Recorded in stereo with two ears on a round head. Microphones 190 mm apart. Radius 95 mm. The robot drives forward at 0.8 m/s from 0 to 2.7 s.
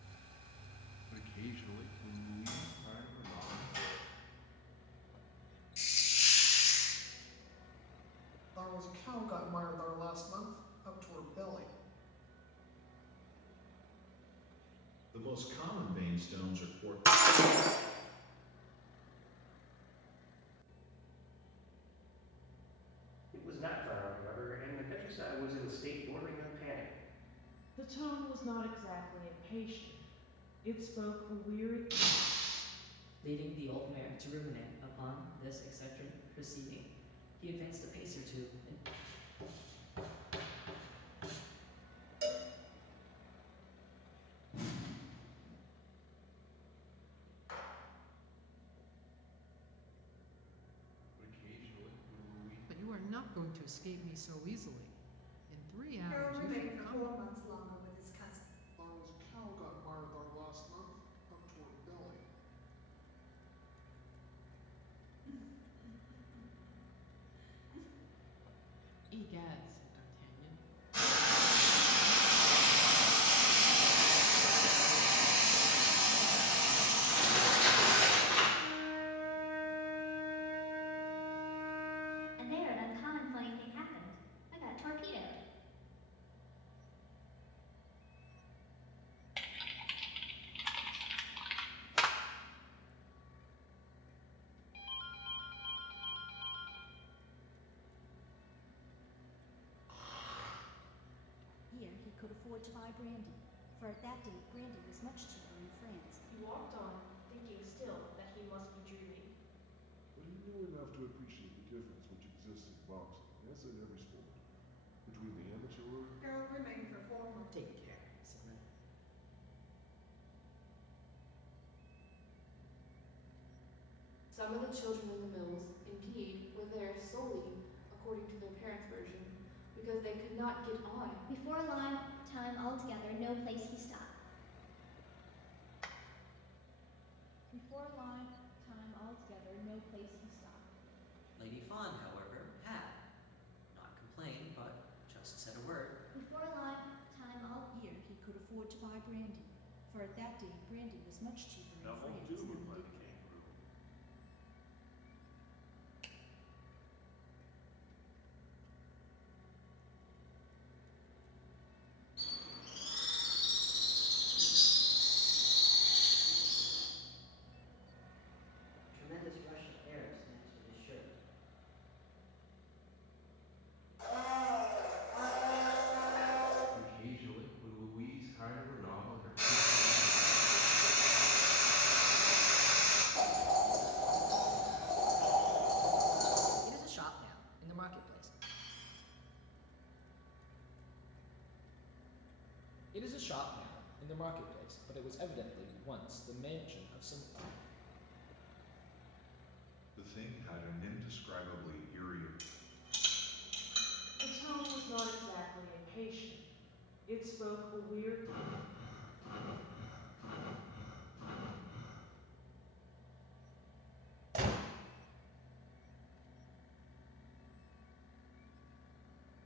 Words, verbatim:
But occasionally, when Louise is tired of her novels, There was a cow got mired there last month, up to her belly. The most common vein stones are quartz. It was not found, however, and the countryside was in a state bordering on panic. The tone was not exactly impatient. It spoke a weary, leading the old mare to ruminate upon this eccentric proceeding. He advanced a pace or two, and but occasionally, when Louise... But you are not going to escape me so easily. In three hours, you should come... for four months longer with his cousin. There was a cow got mired there last month, up to her belly. Egad, said D'Artagnan. And there an uncommon funny thing happened. I got torpedoed. Here he could afford to buy brandy, for at that date brandy was much cheaper in France. He walked on, thinking still that he must be dreaming. But he knew enough to appreciate the difference which exists in boxing, as in every sport, between the amateur... Girl remained for four months. Take care, said Red. Some of the children in the mills, indeed, were there solely, according to their parents' version, because they could not get on. Before a long time altogether, no place he stopped. Before a long time altogether, no place he stopped. Lady Fawn, however, had not complained, but just said a word. Before a long time all year he could afford to buy brandy, for at that date brandy was much cheaper in that France. That won't do, look like a kangaroo. A tremendous rush of air snatched at his shirt. But occasionally, when Louise, tired of her novel and her It is a shop now, in the marketplace. It is a shop now, in the marketplace, but it was evidently once the mansion of some... The thing had an indescribably eerie... The tone was not exactly impatient. It spoke a weird...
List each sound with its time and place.
1.1 s a man speaking: 55° left (ahead or behind), 0.8 m; by 3.5 s 35° left (ahead or behind), 1.1 m
2.5 s a microwave: 40° left (ahead or behind), 4.5 m
5.8 s a hiss: 30° left (ahead or behind), 0.5 m
8.6 s a woman speaking: 10° left (ahead or behind), 3.5 m
15.1 s a man speaking: 45° right (ahead or behind), 2.5 m
17.1 s breaking glass: 10° right (ahead or behind), 1.1 m
23.3 s a man speaking: 15° left (ahead or behind), 2.5 m
27.8 s a woman speaking: 25° left (ahead or behind), 1.0 m
31.9 s breaking glass: 45° right (ahead or behind), 1.3 m
33.2 s a man speaking: 50° left (ahead or behind), 3.5 m
38.9 s writing: 65° right (ahead or behind), 1.8 m
42.2 s a cowbell: 45° right (ahead or behind), 1.2 m
44.5 s an explosion: 45° left (ahead or behind), 1.6 m
47.5 s a gunshot: 65° left (ahead or behind), 2 m
51.2 s a man speaking: 35° right (ahead or behind), 2.5 m
52.7 s a woman speaking: 70° right (ahead or behind), 0.6 m
56.1 s a woman speaking: 80° left, 3 m
58.8 s a woman speaking: 25° right (ahead or behind), 2.5 m
65.3 s a giggle: 40° right (ahead or behind), 2.5 m
69.1 s a woman speaking: 55° left (ahead or behind), 0.8 m
70.9 s frying: 20° left (ahead or behind), 2.5 m
77.1 s crumpling: 5° left (ahead or behind), 3 m
78.6 s a flute: 55° right (ahead or behind), 1.8 m
82.4 s a woman speaking: 85° left, 3 m
89.4 s typing on a keyboard: centre (ahead or behind), 0.5 m
94.7 s a ringtone: 85° left, 1.3 m
99.9 s snoring: 10° right (ahead or behind), 1.4 m
101.7 s a woman speaking: 10° left (ahead or behind), 0.9 m
106.3 s a woman speaking: 30° left (ahead or behind), 3.5 m
110.2 s a man speaking: 35° right (ahead or behind), 1.3 m
116.2 s a woman speaking: 65° left (ahead or behind), 3 m
117.5 s a man speaking: 60° right (ahead or behind), 1.2 m
124.3 s a woman speaking: 40° left (ahead or behind), 4.5 m
131.3 s a woman speaking: 35° left (ahead or behind), 1.7 m
135.8 s tapping: 5° left (ahead or behind), 0.8 m
137.5 s a woman speaking: 10° left (ahead or behind), 0.9 m
141.4 s a man speaking: 55° left (ahead or behind), 1.5 m
146.1 s a woman speaking: 70° right (ahead or behind), 1.6 m
147.7 s a woman speaking: 40° right (ahead or behind), 1.0 m
151.8 s a man speaking: 70° left (ahead or behind), 1.9 m
156.0 s a finger snap: 30° right (ahead or behind), 0.5 m
162.2 s a bird: 60° left (ahead or behind), 4.5 m
168.9 s a man speaking: 25° left (ahead or behind), 4.5 m
174.0 s a blender: 55° left (ahead or behind), 4 m
176.7 s a man speaking: 25° left (ahead or behind), 4.5 m
179.4 s frying: 10° left (ahead or behind), 2 m
183.2 s boiling: centre (ahead or behind), 3 m
186.7 s a man speaking: 70° right (ahead or behind), 0.7 m
188.4 s cutlery clinking: 45° right (ahead or behind), 2 m
192.9 s a man speaking: 25° left (ahead or behind), 0.8 m
197.3 s a gunshot: 15° right (ahead or behind), 1.8 m
200.0 s a man speaking: 65° left (ahead or behind), 2 m
202.4 s a rattle: 25° right (ahead or behind), 3 m
204.2 s a woman speaking: 20° left (ahead or behind), 3 m
208.2 s breathing: 70° left (ahead or behind), 1.4 m
214.3 s a gunshot: 30° right (ahead or behind), 1.5 m